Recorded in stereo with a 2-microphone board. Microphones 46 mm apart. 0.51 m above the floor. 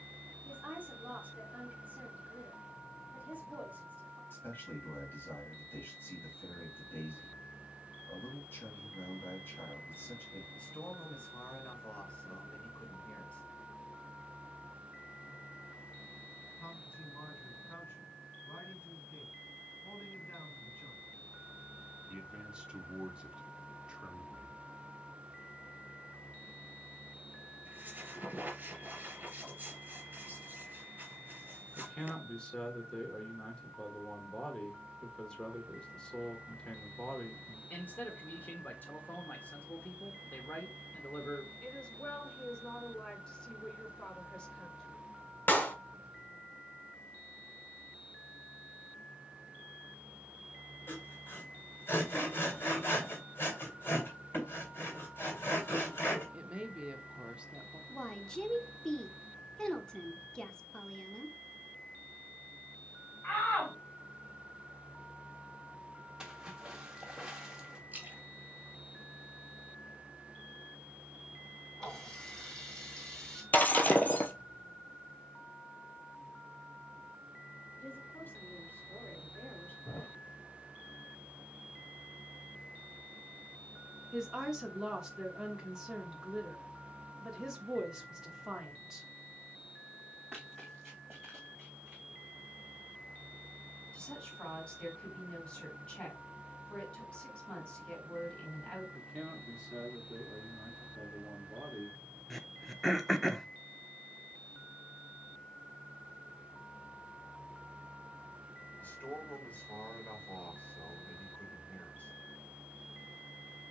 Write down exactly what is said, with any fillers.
His eyes had lost their unconcerned glitter, but his voice was defiant. Especially do I desire that they should see the Fairy of the Daisy, a little chubby, round-eyed child with such a... The storeroom is far enough off so that he couldn't hear us. Tom could see Marjorie crouching, riding to the gate, holding him down for the jump. He advanced towards it, trembling. It cannot be said that they are united by the one body, because rather does the soul contain the body. And instead of communicating by telephone like sensible people, they write and deliver. It is well he is not alive to see what your father has come to. It may be, of course, that... Why, Jimmy B. Pendleton, gasped Pollyanna. Ow! It is, of course, a mere story of bears. His eyes had lost their unconcerned glitter, but his voice was defiant. To such frauds there could be no certain check, for it took six months to get word in and out. It cannot be said that they are united by the one body. The storeroom is far enough off so that he couldn't hear us.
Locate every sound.
0.5 s a woman speaking: 35° right (ahead or behind), 2.5 m
4.3 s a man speaking: 50° left (ahead or behind), 2.5 m
10.6 s a man speaking: 30° left (ahead or behind), 1.7 m
16.6 s a man speaking: 60° left (ahead or behind), 3.5 m
22.1 s a man speaking: 20° right (ahead or behind), 0.8 m
27.6 s a squeak: 40° right (ahead or behind), 2.5 m
31.8 s a man speaking: 20° left (ahead or behind), 1.2 m
37.7 s a man speaking: 40° left (ahead or behind), 1.4 m
41.6 s a woman speaking: 20° left (ahead or behind), 1.3 m
45.5 s a clap: 45° left (ahead or behind), 1.1 m
50.9 s sawing: 60° left (ahead or behind), 3.5 m
56.3 s a woman speaking: 25° right (ahead or behind), 0.6 m
57.9 s a woman speaking: 20° left (ahead or behind), 0.9 m
63.2 s a shout: 50° left (ahead or behind), 2.5 m
66.2 s a splash: 20° right (ahead or behind), 1.4 m
67.9 s a splash: 40° right (ahead or behind), 2.5 m
71.8 s a running tap: 10° left (ahead or behind), 3 m
73.5 s breaking glass: 40° left (ahead or behind), 0.8 m
77.8 s a woman speaking: 50° left (ahead or behind), 1.7 m
79.8 s a thud: 50° left (ahead or behind), 1.1 m
84.1 s a woman speaking: 15° right (ahead or behind), 1.0 m
90.3 s running footsteps: centre (ahead or behind), 3 m; by 92.0 s 25° right (ahead or behind), 2.5 m
93.9 s a woman speaking: 25° left (ahead or behind), 3.5 m
98.9 s a man speaking: 10° right (ahead or behind), 1.0 m
102.3 s throat clearing: 5° left (ahead or behind), 0.6 m
108.8 s a man speaking: 35° left (ahead or behind), 2.5 m